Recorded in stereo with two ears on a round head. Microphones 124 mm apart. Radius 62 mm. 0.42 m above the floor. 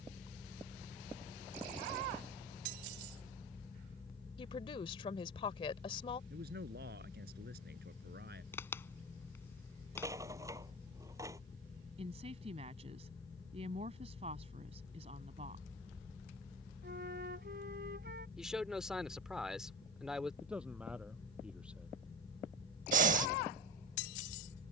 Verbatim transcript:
He produced from his pocket a small... There was no law against listening to a pariah. In safety matches, the amorphous phosphorus is on the box. He showed no sign of surprise, and I was... It doesn't matter, Peter said.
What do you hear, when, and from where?
4.4 s a woman speaking: 40° left (ahead or behind)
6.3 s a man speaking: 80° right
8.5 s a crack: 15° left (ahead or behind)
9.9 s a rattle: 20° right (ahead or behind)
12.0 s a woman speaking: 45° right (ahead or behind)
16.8 s a flute: 75° right (ahead or behind)
18.4 s a man speaking: 5° right (ahead or behind)
20.4 s a man speaking: 10° right (ahead or behind)
22.9 s breathing: 60° right (ahead or behind)